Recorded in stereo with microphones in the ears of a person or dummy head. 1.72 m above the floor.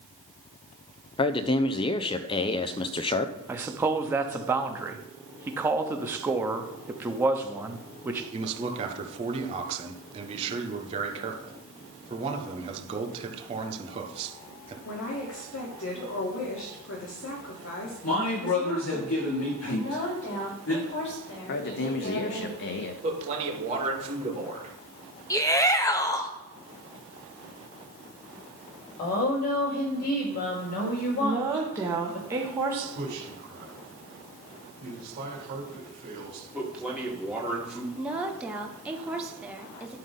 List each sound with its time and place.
1.2 s a man speaking: 30° left (ahead or behind), 0.7 m
3.5 s a man speaking: 15° right (ahead or behind), 0.9 m
8.3 s a man speaking: 30° right (ahead or behind), 1.1 m
14.8 s a woman speaking: 75° left (ahead or behind), 2.5 m
18.0 s a man speaking: 80° left, 4.5 m
19.7 s a woman speaking: 70° left (ahead or behind), 4.5 m
21.5 s a man speaking: 60° left (ahead or behind), 1.2 m
23.0 s a man speaking: 35° right (ahead or behind), 2 m
25.3 s a shout: 20° left (ahead or behind), 0.7 m
29.0 s a woman speaking: 50° left (ahead or behind), 5 m
31.2 s a woman speaking: 15° right (ahead or behind), 0.9 m
33.0 s a man speaking: 60° right (ahead or behind), 3.5 m
36.5 s a man speaking: 5° right (ahead or behind), 2 m
38.0 s a woman speaking: 5° right (ahead or behind), 1.1 m